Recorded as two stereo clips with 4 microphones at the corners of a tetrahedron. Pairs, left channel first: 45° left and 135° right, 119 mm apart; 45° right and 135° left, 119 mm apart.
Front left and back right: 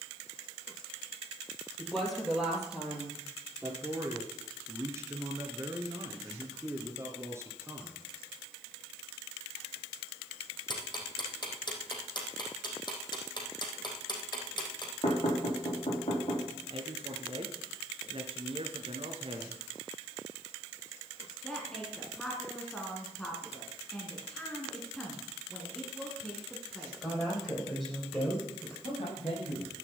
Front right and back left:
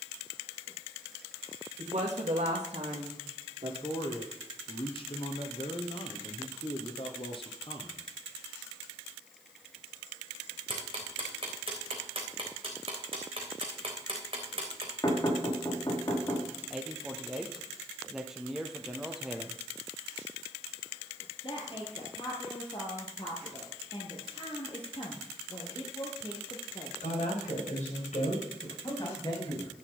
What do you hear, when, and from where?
1.8 s a woman speaking: 130° left, 3.5 m; by 3.7 s 150° left, 3.5 m
3.8 s a man speaking: 70° right, 2 m
10.7 s ticking: 95° left, 3.5 m
15.0 s knocking: 5° left, 4.5 m
16.7 s a man speaking: 140° right, 1.7 m
21.4 s a woman speaking: 35° right, 2 m
27.0 s a woman speaking: 40° right, 7 m
28.8 s a man speaking: 10° left, 5.5 m